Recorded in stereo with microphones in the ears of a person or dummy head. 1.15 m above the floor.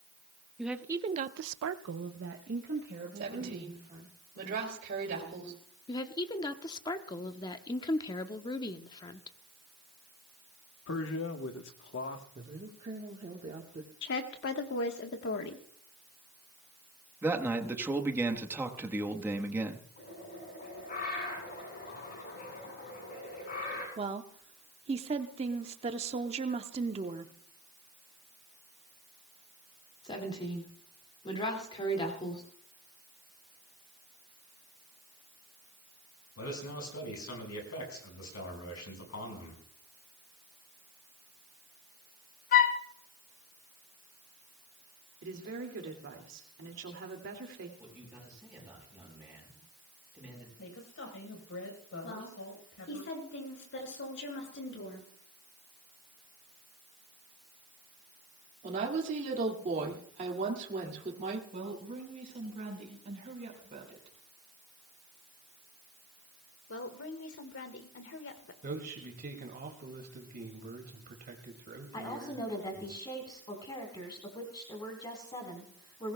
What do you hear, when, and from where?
0.6 s a woman speaking: 5° right (ahead or behind), 0.8 m; by 4.2 s 45° right (ahead or behind), 2.5 m
3.1 s a woman speaking: 55° right (ahead or behind), 3.5 m
5.9 s a woman speaking: 20° left (ahead or behind), 0.9 m
10.9 s a man speaking: 60° left (ahead or behind), 1.2 m
12.3 s a woman speaking: 35° right (ahead or behind), 1.3 m
14.0 s a woman speaking: 60° left (ahead or behind), 1.3 m
17.2 s a man speaking: 15° right (ahead or behind), 1.3 m
20.0 s a bird: 50° left (ahead or behind), 10 m
24.0 s a woman speaking: 30° right (ahead or behind), 0.7 m
30.0 s a woman speaking: 25° left (ahead or behind), 2.5 m
36.4 s a man speaking: 80° left, 5.5 m
42.5 s a flute: 50° left (ahead or behind), 1.1 m
45.2 s a woman speaking: 60° right (ahead or behind), 2.5 m
47.8 s a man speaking: 10° right (ahead or behind), 8 m
50.6 s a woman speaking: 90° left, 4.5 m
52.0 s a woman speaking: 65° left (ahead or behind), 6 m
58.6 s a woman speaking: 45° right (ahead or behind), 2 m
61.5 s a woman speaking: 40° right (ahead or behind), 5 m
66.7 s a woman speaking: 60° left (ahead or behind), 1.5 m
68.6 s a man speaking: 50° right (ahead or behind), 2.5 m
71.9 s a woman speaking: 20° left (ahead or behind), 4 m